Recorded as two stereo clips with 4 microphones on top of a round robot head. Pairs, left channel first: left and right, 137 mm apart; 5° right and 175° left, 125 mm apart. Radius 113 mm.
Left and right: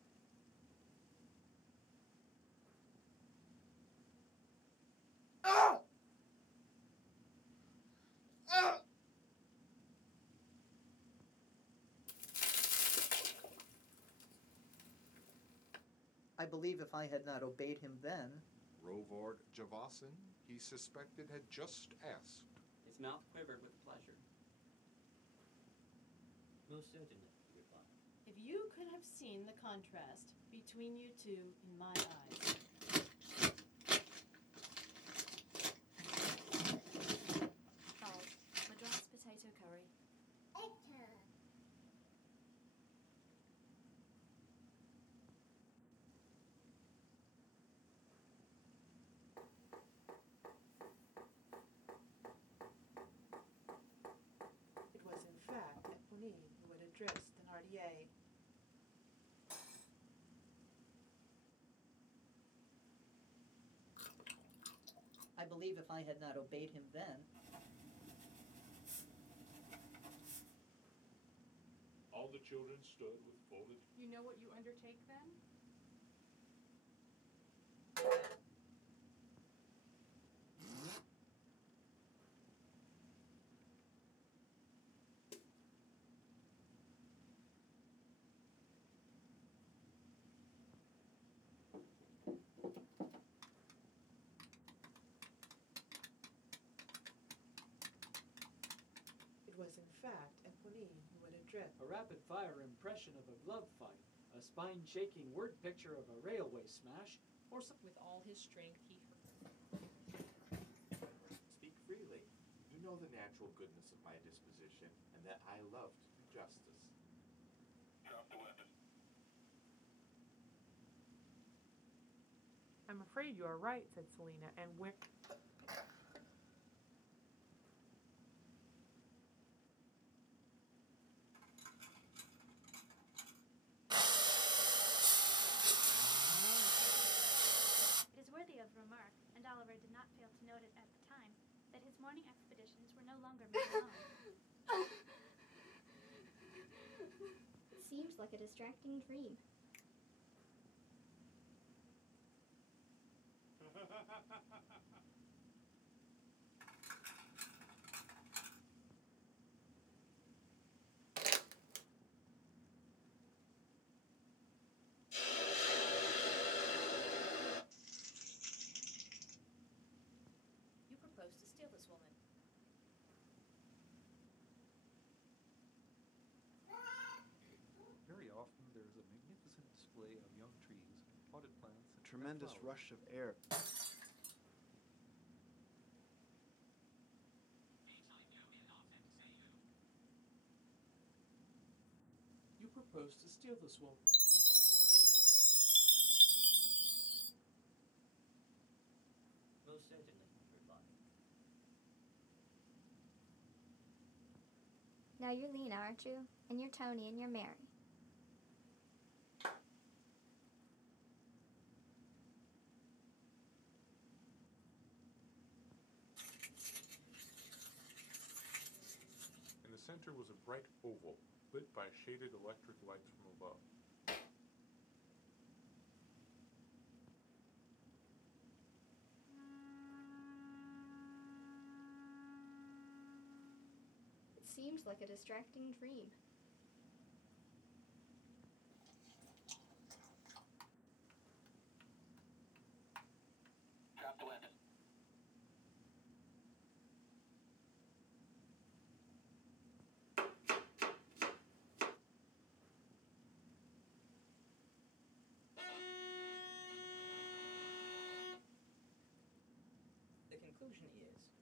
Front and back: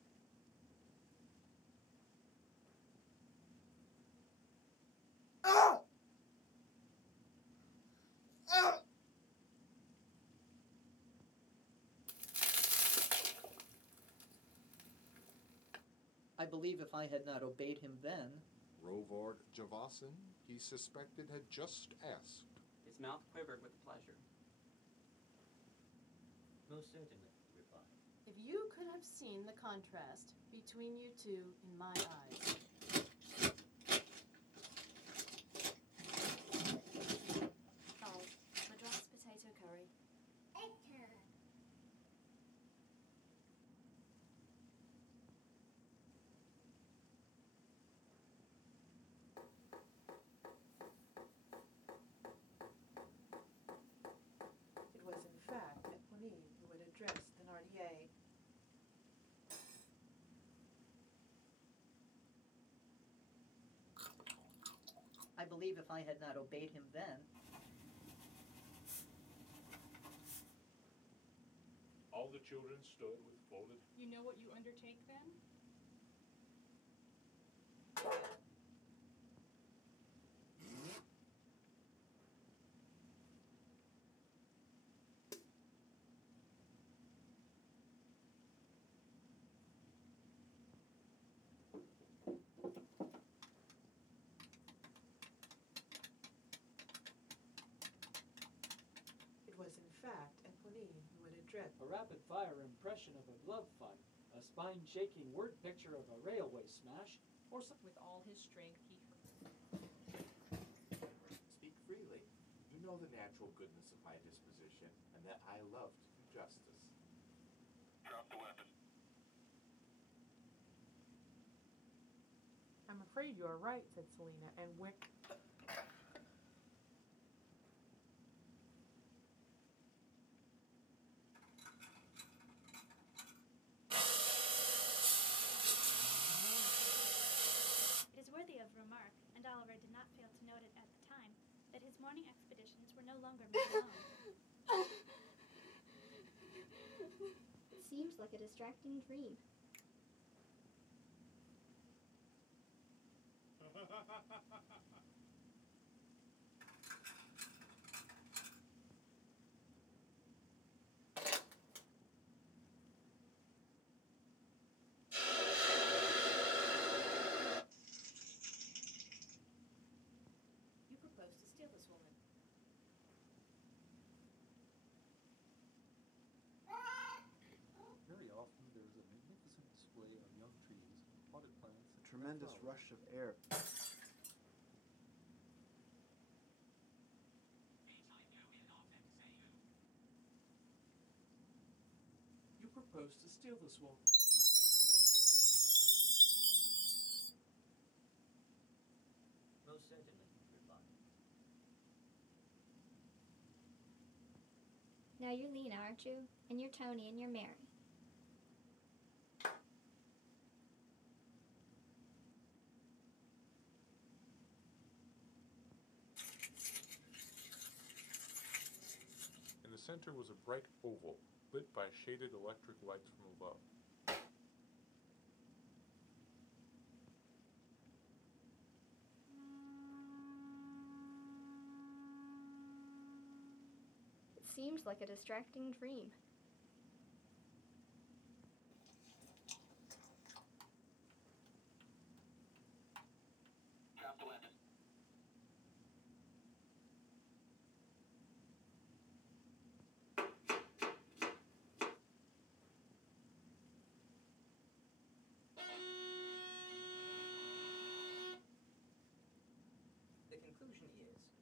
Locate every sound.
5.4 s a shout: 15° left, 0.5 m
12.1 s a crack: 95° left, 0.6 m
16.4 s a man speaking: 150° left, 0.6 m
18.8 s a man speaking: 5° left, 0.5 m
22.9 s a man speaking: 90° right, 1.2 m
26.7 s a man speaking: 105° right, 1.6 m
28.3 s a woman speaking: 115° left, 0.9 m
31.9 s scissors: 170° right, 0.7 m
38.0 s a woman speaking: 140° right, 0.8 m
40.5 s a child speaking: 155° left, 0.9 m
49.4 s dripping: 15° left, 0.8 m
54.9 s a woman speaking: 110° right, 1.2 m
57.1 s snoring: 165° left, 0.6 m
59.5 s cutlery clinking: 175° right, 1.3 m
64.0 s chewing: 125° left, 0.7 m
65.4 s a man speaking: 85° right, 0.9 m
67.3 s writing: 100° right, 1.7 m
72.1 s a man speaking: 95° right, 1.3 m
74.0 s a woman speaking: 15° right, 0.6 m
78.0 s dishes clattering: 80° right, 0.9 m
80.6 s a zipper: 155° right, 0.6 m
85.3 s a snare drum: 55° left, 0.6 m
91.7 s running footsteps: 65° right, 1.2 m; by 93.2 s 145° right, 1.0 m
93.4 s tapping: 145° right, 1.0 m
99.5 s a woman speaking: 100° right, 1.3 m
101.8 s a man speaking: 170° right, 1.0 m
107.8 s a woman speaking: 80° right, 0.6 m
109.2 s running footsteps: 15° right, 1.0 m; by 111.4 s 155° left, 1.2 m
111.5 s a man speaking: 45° right, 1.0 m
118.0 s a man speaking: 80° left, 0.9 m
122.9 s a woman speaking: 160° right, 0.6 m
125.0 s a sneeze: 70° right, 0.6 m
131.3 s a dropped coin: 130° right, 1.3 m
133.9 s breathing: 145° right, 0.5 m
138.1 s a woman speaking: 10° right, 0.5 m
143.5 s a gasp: 5° left, 0.8 m
147.7 s a woman speaking: 130° right, 0.7 m
149.7 s a finger snap: 125° left, 0.6 m
153.5 s laughter: 25° right, 1.0 m
156.6 s a dropped coin: 170° right, 1.3 m
161.2 s crumpling: 110° right, 0.5 m
165.1 s a hiss: 100° left, 0.6 m
167.7 s crumpling: 175° right, 1.1 m
170.9 s a woman speaking: 175° left, 1.1 m
176.7 s a cat meowing: 90° left, 0.9 m
178.1 s a man speaking: 170° right, 0.7 m
182.0 s a man speaking: 175° right, 0.5 m
183.4 s breaking glass: 140° right, 1.3 m
187.9 s whispering: 140° right, 0.8 m
192.6 s a woman speaking: 120° right, 1.4 m
194.1 s a chime: 165° right, 0.5 m
199.6 s a man speaking: 70° right, 1.1 m
205.2 s a woman speaking: 160° right, 0.6 m
209.4 s a clap: 35° right, 0.6 m
216.2 s keys jangling: 25° right, 0.9 m
219.6 s a man speaking: 35° left, 0.6 m
224.1 s hammering: 105° left, 0.7 m
229.3 s a flute: 170° left, 1.1 m
234.4 s a woman speaking: 70° left, 0.6 m
238.7 s chewing: 30° right, 1.2 m
240.6 s typing on a keyboard: 165° right, 1.0 m
244.0 s a man speaking: 175° right, 1.5 m
250.2 s chopping: 105° right, 1.0 m
255.6 s a violin: 140° left, 0.5 m
260.3 s a man speaking: 75° right, 1.0 m